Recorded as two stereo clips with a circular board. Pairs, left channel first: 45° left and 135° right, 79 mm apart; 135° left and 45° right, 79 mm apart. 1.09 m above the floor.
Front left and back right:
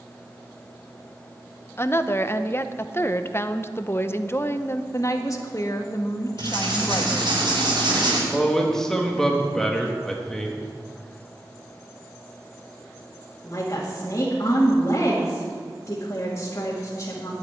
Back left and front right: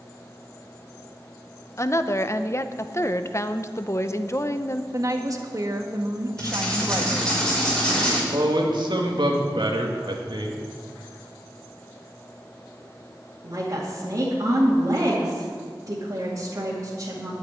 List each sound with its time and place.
1.8 s a woman speaking: 95° left, 0.7 m
4.9 s a woman speaking: straight ahead, 1.5 m
6.4 s writing: 145° right, 5 m
8.3 s a man speaking: 40° right, 2 m
13.4 s a woman speaking: 5° right, 2.5 m